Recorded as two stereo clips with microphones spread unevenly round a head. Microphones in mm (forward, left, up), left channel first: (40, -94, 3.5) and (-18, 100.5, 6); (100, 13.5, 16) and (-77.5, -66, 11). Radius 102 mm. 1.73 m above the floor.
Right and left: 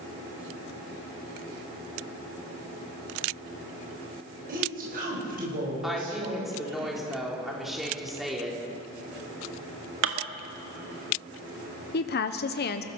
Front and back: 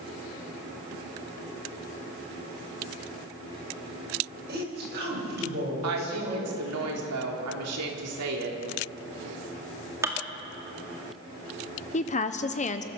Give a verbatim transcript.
It's comfortable. Our sequence of noise, though, I'm ashamed to say it. He passed his hand.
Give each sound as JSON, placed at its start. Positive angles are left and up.
{"t": 4.5, "sound": "a woman speaking", "azimuth_deg": 155, "distance_m": 7.5}
{"t": 5.8, "sound": "a woman speaking", "azimuth_deg": -165, "distance_m": 4.0}
{"t": 10.0, "sound": "dishes clattering", "azimuth_deg": 125, "distance_m": 2.0}
{"t": 11.9, "sound": "a woman speaking", "azimuth_deg": -30, "distance_m": 1.1}